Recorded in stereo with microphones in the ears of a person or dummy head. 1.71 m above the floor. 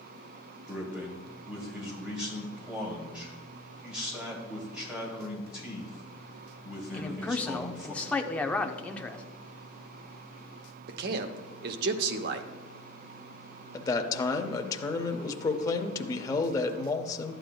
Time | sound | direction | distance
0.7 | a man speaking | 10° right (ahead or behind) | 2.5 m
6.9 | a man speaking | 5° left (ahead or behind) | 0.7 m
10.9 | a man speaking | 60° right (ahead or behind) | 0.8 m
13.7 | a man speaking | 25° left (ahead or behind) | 0.7 m